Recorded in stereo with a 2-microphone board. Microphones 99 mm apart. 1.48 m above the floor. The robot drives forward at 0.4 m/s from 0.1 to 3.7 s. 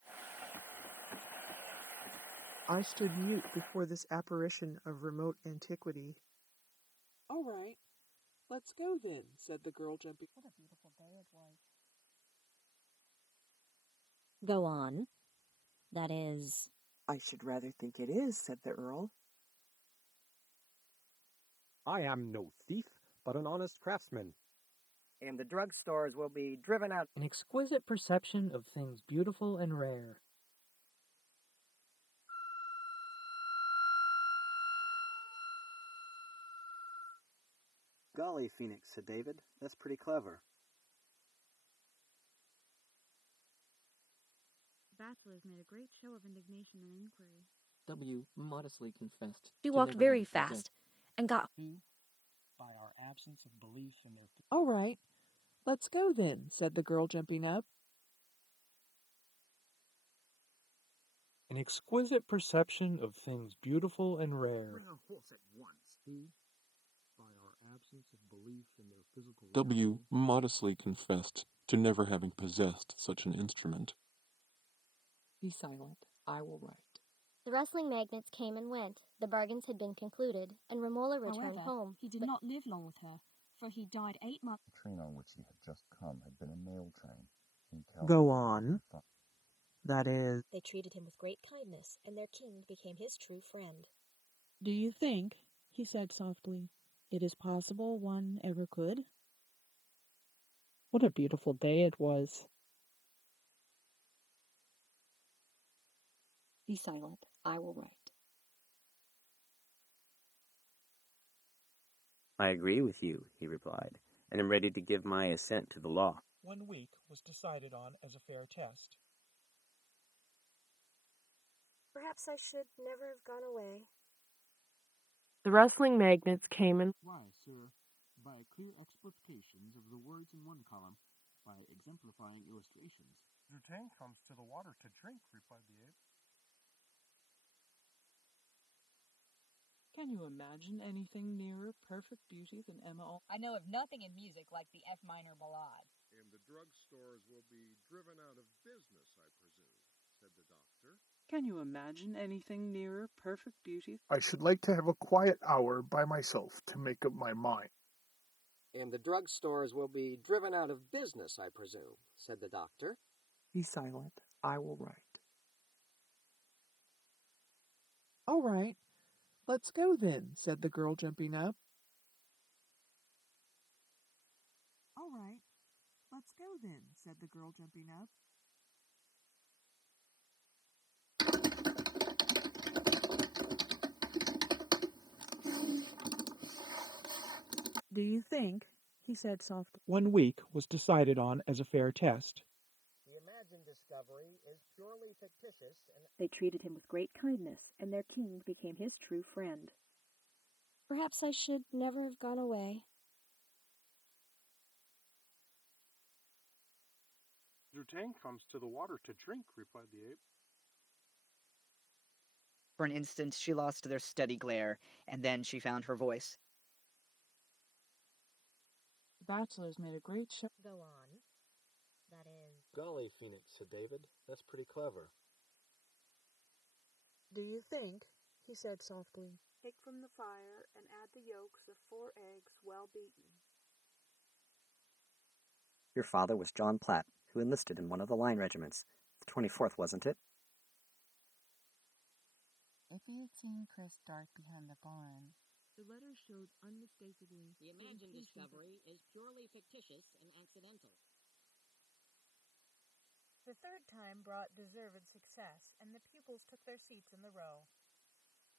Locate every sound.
2.7 s a woman speaking: 50° right (ahead or behind); by 6.2 s 35° right (ahead or behind)
7.3 s a woman speaking: 70° left (ahead or behind)
10.4 s a woman speaking: 40° right (ahead or behind)
14.4 s a woman speaking: 65° right (ahead or behind)
17.1 s a woman speaking: 35° right (ahead or behind)
21.9 s a man speaking: 35° right (ahead or behind)
25.2 s a man speaking: 20° right (ahead or behind)
27.2 s a man speaking: 55° left (ahead or behind)
32.3 s a flute: 45° left (ahead or behind)
38.1 s a man speaking: 35° right (ahead or behind)
44.9 s a woman speaking: 15° right (ahead or behind)
47.9 s a man speaking: 50° left (ahead or behind)
49.6 s a woman speaking: centre (ahead or behind)
51.6 s a man speaking: 90° right
54.5 s a woman speaking: 55° left (ahead or behind)
61.5 s a man speaking: 80° left
64.7 s a man speaking: 40° right (ahead or behind)
66.1 s a man speaking: 70° right (ahead or behind)
69.5 s a man speaking: 60° right (ahead or behind)
75.4 s a woman speaking: 60° left (ahead or behind)
77.5 s a woman speaking: 55° right (ahead or behind)
81.3 s a man speaking: 80° left
84.7 s a man speaking: 40° left (ahead or behind)
88.0 s a woman speaking: 35° left (ahead or behind)
90.5 s a woman speaking: 85° right
94.6 s a woman speaking: 75° right (ahead or behind)
100.9 s a woman speaking: 75° left (ahead or behind)
106.7 s a woman speaking: 90° right
112.4 s a man speaking: 25° left (ahead or behind)
116.4 s a man speaking: 85° right
122.0 s a woman speaking: 25° left (ahead or behind)
125.5 s a woman speaking: 15° right (ahead or behind)
127.0 s a man speaking: 75° left (ahead or behind)
133.5 s a man speaking: 20° left (ahead or behind)
139.9 s a woman speaking: 65° left (ahead or behind)
143.3 s a woman speaking: 80° left
146.1 s a man speaking: 10° left (ahead or behind)
151.3 s a woman speaking: 5° left (ahead or behind)
154.1 s a man speaking: 40° left (ahead or behind)
158.7 s a man speaking: 65° right (ahead or behind)
163.5 s a woman speaking: 30° left (ahead or behind)
168.3 s a woman speaking: 50° right (ahead or behind)
175.0 s a woman speaking: 30° left (ahead or behind)
181.2 s typing on a keyboard: 45° right (ahead or behind)
187.9 s a woman speaking: 25° left (ahead or behind)
189.9 s a man speaking: 85° right
193.1 s a man speaking: 40° right (ahead or behind)
196.2 s a woman speaking: 20° right (ahead or behind)
200.9 s a woman speaking: 65° left (ahead or behind)
207.7 s a man speaking: 15° left (ahead or behind)
212.8 s a man speaking: 5° right (ahead or behind)
219.2 s a woman speaking: 55° left (ahead or behind)
220.6 s a woman speaking: 10° left (ahead or behind)
222.7 s a man speaking: 55° left (ahead or behind)
227.3 s a woman speaking: 40° left (ahead or behind)
229.6 s a woman speaking: 25° left (ahead or behind)
236.0 s a man speaking: 25° left (ahead or behind)
242.9 s a woman speaking: 50° right (ahead or behind)
245.8 s a woman speaking: 10° left (ahead or behind)
247.6 s a man speaking: 80° right
253.5 s a woman speaking: 25° right (ahead or behind)